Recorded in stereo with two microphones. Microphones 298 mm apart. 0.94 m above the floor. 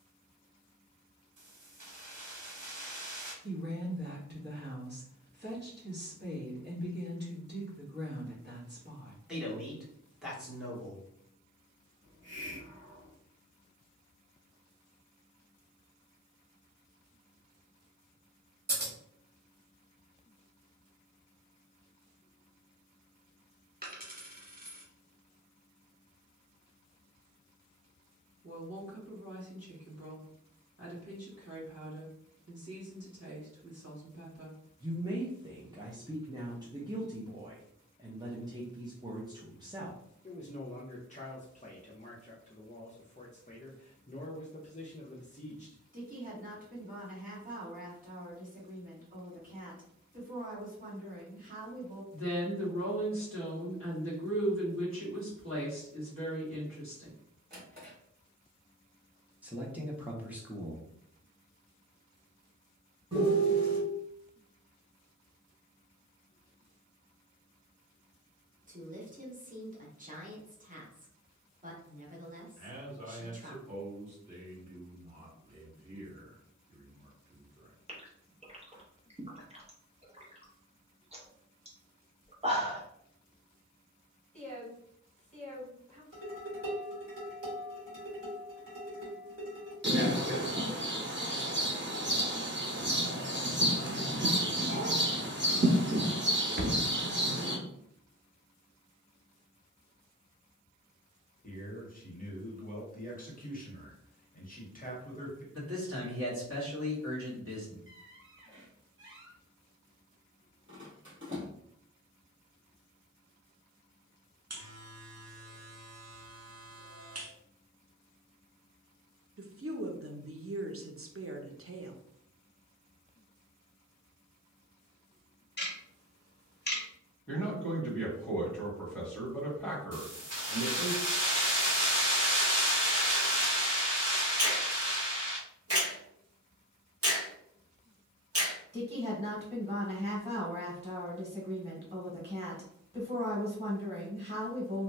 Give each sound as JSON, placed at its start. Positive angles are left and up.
{"t": 1.4, "sound": "keys jangling", "side_deg": -80, "distance_m": 0.9}
{"t": 3.4, "sound": "a woman speaking", "side_deg": -35, "distance_m": 1.2}
{"t": 9.3, "sound": "a man speaking", "side_deg": 0, "distance_m": 1.3}
{"t": 12.0, "sound": "a hiss", "side_deg": -40, "distance_m": 1.0}
{"t": 18.7, "sound": "scissors", "side_deg": -35, "distance_m": 1.4}
{"t": 23.8, "sound": "a dropped coin", "side_deg": -30, "distance_m": 1.0}
{"t": 28.4, "sound": "a woman speaking", "side_deg": -55, "distance_m": 1.6}
{"t": 34.8, "sound": "a woman speaking", "side_deg": -15, "distance_m": 0.6}
{"t": 40.2, "sound": "a man speaking", "side_deg": 25, "distance_m": 0.6}
{"t": 45.9, "sound": "a woman speaking", "side_deg": -30, "distance_m": 1.5}
{"t": 52.1, "sound": "a woman speaking", "side_deg": -45, "distance_m": 1.5}
{"t": 57.5, "sound": "a drawer", "side_deg": -30, "distance_m": 1.7}
{"t": 59.4, "sound": "a man speaking", "side_deg": -5, "distance_m": 0.7}
{"t": 63.1, "sound": "a piano", "side_deg": -15, "distance_m": 1.6}
{"t": 68.7, "sound": "a woman speaking", "side_deg": -25, "distance_m": 0.9}
{"t": 72.6, "sound": "a man speaking", "side_deg": -25, "distance_m": 1.4}
{"t": 77.9, "sound": "a gasp", "side_deg": -20, "distance_m": 0.8}
{"t": 84.3, "sound": "a woman speaking", "side_deg": 5, "distance_m": 0.9}
{"t": 86.1, "sound": "dishes clattering", "side_deg": -50, "distance_m": 2.0}
{"t": 89.8, "sound": "a bird", "side_deg": -35, "distance_m": 0.6}
{"t": 96.6, "sound": "a thud", "side_deg": -35, "distance_m": 0.6}
{"t": 101.4, "sound": "a man speaking", "side_deg": 30, "distance_m": 1.1}
{"t": 105.5, "sound": "a man speaking", "side_deg": -45, "distance_m": 1.7}
{"t": 107.9, "sound": "a squeak", "side_deg": -40, "distance_m": 1.8}
{"t": 114.5, "sound": "a buzzer", "side_deg": -55, "distance_m": 0.7}
{"t": 119.4, "sound": "a woman speaking", "side_deg": -50, "distance_m": 0.5}
{"t": 125.6, "sound": "ticking", "side_deg": 35, "distance_m": 0.7}
{"t": 127.3, "sound": "a man speaking", "side_deg": 5, "distance_m": 1.5}
{"t": 129.9, "sound": "keys jangling", "side_deg": -60, "distance_m": 1.5}
{"t": 134.4, "sound": "a finger snap", "side_deg": -50, "distance_m": 1.6}
{"t": 138.7, "sound": "a woman speaking", "side_deg": -10, "distance_m": 1.0}